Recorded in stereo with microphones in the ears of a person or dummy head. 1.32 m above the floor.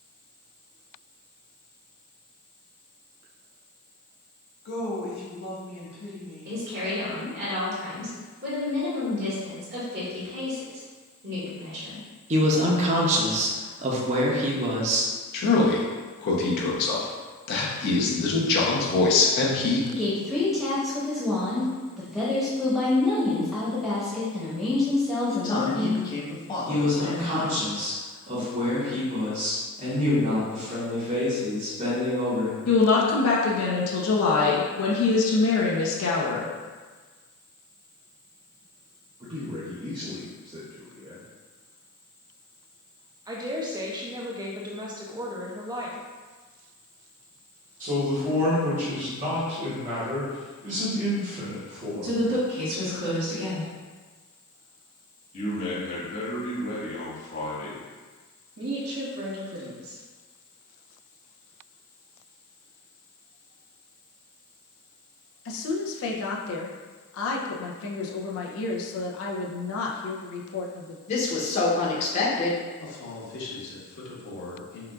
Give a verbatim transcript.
Go if you love me and pity me. is carried on at all times with a minimum distance of fifty paces, Newton measured. He was unconscious of where he was. Surely, quoth he to himself, that is little John's voice, and he gave three taps with his wand. The feathers flew by millions out of the basket and arranged themselves upon him. He was unconscious of where he was, and knew not the friendly faces bending over him. He will not come back again until July, when he is to marry Miss Gower. Pretty ready easily, said Juliet. I dare say she never gave a domestic order in her life. So the form which is not in matter is an infinite form. So the bookcase was closed again. You men had better be ready on Friday. Meet your friend, please. As soon as Faye got there, I put my fingers over my ears so that I would not hear the report of the... This was so unexpected. A fall of fishes at foot of ore in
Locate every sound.
4.7 s a woman speaking: 65° left (ahead or behind), 1.4 m
6.5 s a woman speaking: 55° right (ahead or behind), 1.8 m
12.3 s a man speaking: 40° right (ahead or behind), 0.7 m
15.3 s a man speaking: 60° left (ahead or behind), 0.8 m
19.9 s a woman speaking: 5° right (ahead or behind), 1.0 m
25.3 s a man speaking: 25° left (ahead or behind), 1.2 m
26.7 s a man speaking: 45° right (ahead or behind), 2.0 m
32.7 s a woman speaking: 80° left, 0.7 m
39.2 s a man speaking: 30° right (ahead or behind), 0.6 m
43.3 s a woman speaking: 25° right (ahead or behind), 0.6 m
47.8 s a man speaking: 45° right (ahead or behind), 1.3 m
52.0 s a woman speaking: 65° right (ahead or behind), 1.5 m
55.3 s a man speaking: 45° left (ahead or behind), 1.6 m
58.6 s a woman speaking: 55° right (ahead or behind), 0.8 m
65.5 s a woman speaking: 75° left (ahead or behind), 0.7 m
71.1 s a woman speaking: 40° left (ahead or behind), 1.1 m
72.8 s a man speaking: 70° left (ahead or behind), 1.5 m